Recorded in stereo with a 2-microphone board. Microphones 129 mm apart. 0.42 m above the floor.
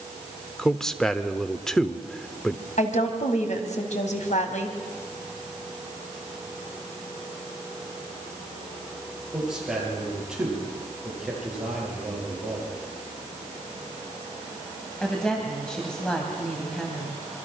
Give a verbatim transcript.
Cope spat it a little too, but... I don't believe it, said Josie flatly. Cope spat it a little too, but kept his eye on the water. Evidently, she disliked leaving Henry.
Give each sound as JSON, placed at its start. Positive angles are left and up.
{"t": 0.6, "sound": "a man speaking", "side_deg": 5, "distance_m": 0.9}
{"t": 2.8, "sound": "a woman speaking", "side_deg": 65, "distance_m": 3.0}
{"t": 9.3, "sound": "a man speaking", "side_deg": -5, "distance_m": 10.0}
{"t": 15.0, "sound": "a woman speaking", "side_deg": 5, "distance_m": 3.0}